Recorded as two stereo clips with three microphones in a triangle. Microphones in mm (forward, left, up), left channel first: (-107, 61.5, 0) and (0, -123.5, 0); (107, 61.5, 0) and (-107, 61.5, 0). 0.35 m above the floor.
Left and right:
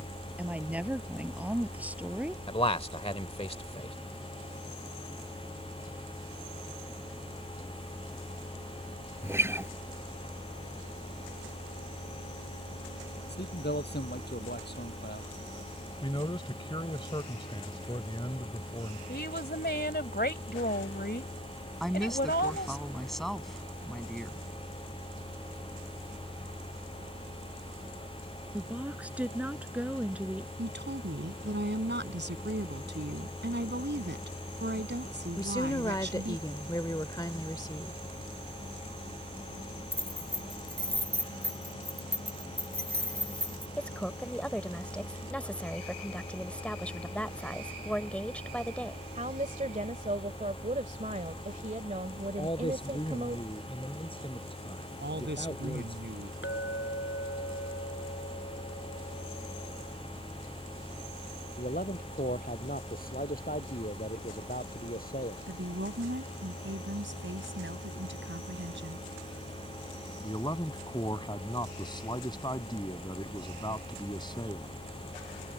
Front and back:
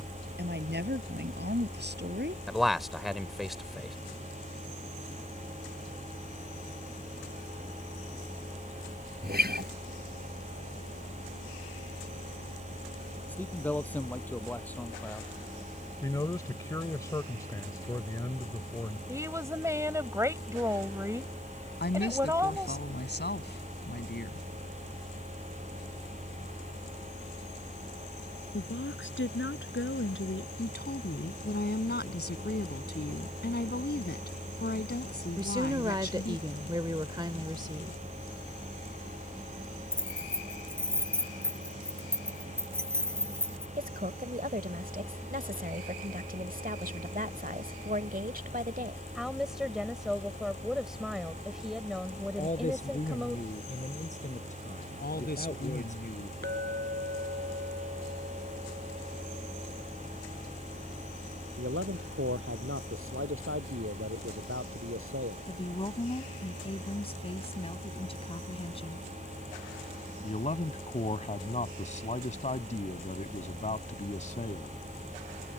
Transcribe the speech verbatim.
Am I never going on with the story? At last, I had him face to face. Sleep envelops him like to a black storm cloud. We noticed a curious circumstance toward the end of the forum. He was a man of great drollery. I missed the poor fellow myself, my dear. The box did not go into the... You told me that I am not disagreeable to you, and I believe it, for I don't see why. We soon arrived at Eden, where we were kindly received. His cook and the other domestics, necessary for conducting an establishment of that size, were engaged by the day. How Mister Dennis Oglethorpe would have smiled if he had known what an innocent commode... in an instant of time. All this wounds you. The eleventh Corps had not the slightest idea that it was about to be assailed. The bewilderment in Abram's face melted into comprehension. The eleventh Corps had not the slightest idea that it was about to be assailed.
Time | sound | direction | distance
0.4 | a woman speaking | 145° right | ?
2.5 | a man speaking | 95° left | ?
9.2 | a guitar | 140° right | ?
13.3 | a man speaking | 85° left | ?
16.0 | a man speaking | 70° left | ?
19.1 | a woman speaking | 110° left | ?
21.8 | a woman speaking | 30° left | ?
28.5 | a woman speaking | 25° left | ?
30.6 | a woman speaking | 35° right | ?
35.4 | a woman speaking | 155° left | ?
39.9 | keys jangling | 100° right | ?
43.8 | a woman speaking | 160° right | ?
49.1 | a woman speaking | 95° right | ?
52.4 | a man speaking | 55° left | ?
55.0 | a man speaking | 35° right | ?
56.4 | a clink | 145° left | ?
61.6 | a man speaking | 165° left | ?
65.5 | a woman speaking | 60° right | ?
70.2 | a man speaking | 55° left | ?